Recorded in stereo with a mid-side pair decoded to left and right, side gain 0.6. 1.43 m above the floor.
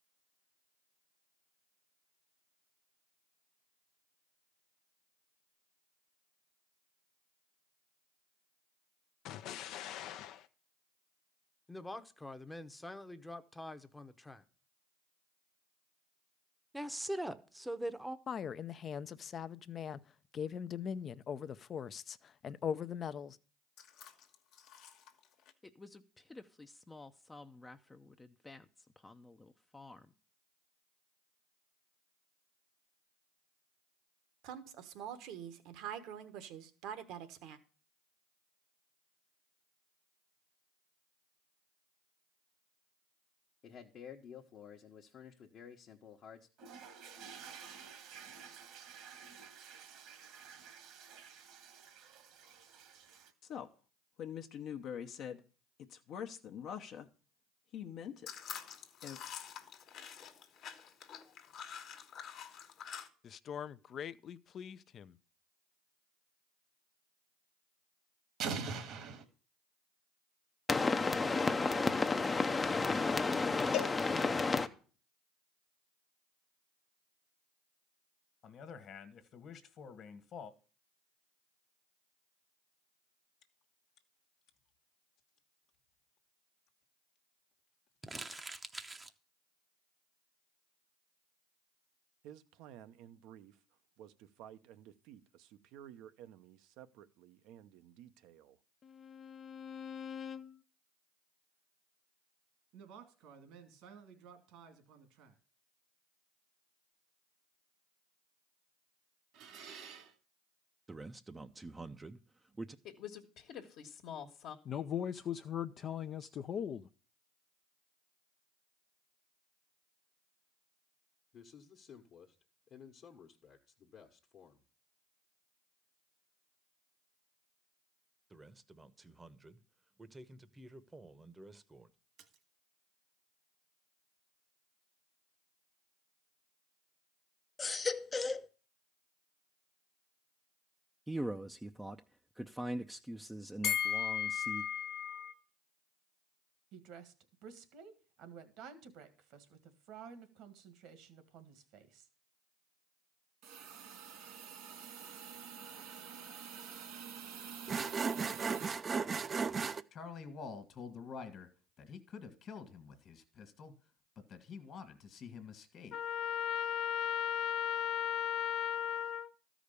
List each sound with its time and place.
9.2 s an explosion: 65° left, 0.6 m
11.7 s a man speaking: 10° left, 0.9 m
16.7 s a woman speaking: 5° right, 0.9 m
18.3 s a woman speaking: 40° left, 0.6 m
23.8 s chewing: 65° left, 1.3 m
25.6 s a woman speaking: 15° left, 0.6 m
34.4 s a woman speaking: 70° right, 1.4 m
43.6 s a man speaking: 50° left, 1.1 m
46.6 s a toilet flushing: 65° right, 1.8 m
53.4 s a woman speaking: 60° left, 0.9 m
58.3 s chewing: 60° left, 1.6 m
63.2 s a man speaking: 45° left, 0.5 m
68.4 s an explosion: 60° right, 1.6 m
70.7 s a pop: 20° left, 0.7 m
73.7 s a cowbell: 65° left, 1.0 m
78.4 s a man speaking: 50° left, 1.7 m
83.4 s chewing: 65° left, 1.3 m
88.0 s crumpling: 15° right, 0.8 m
92.2 s a man speaking: 70° right, 0.8 m
98.8 s a violin: 35° left, 0.6 m
102.7 s a man speaking: 65° right, 2 m
109.3 s dishes clattering: 65° right, 1.9 m
110.9 s a man speaking: 15° right, 0.6 m
112.8 s a woman speaking: 65° left, 1.4 m
114.7 s a man speaking: 45° left, 0.5 m
121.3 s a man speaking: 50° left, 1.3 m
128.3 s a man speaking: 15° right, 0.9 m
132.2 s a splash: 60° right, 1.7 m
137.6 s a baby crying: 25° left, 0.7 m
141.1 s a man speaking: 5° right, 0.6 m
143.6 s a bell: 65° left, 1.4 m
146.7 s a woman speaking: 65° right, 1.7 m
153.4 s a hiss: 70° right, 2 m
157.7 s sawing: 30° right, 0.5 m
159.9 s a man speaking: 45° left, 1.7 m
165.9 s a trumpet: 55° left, 0.6 m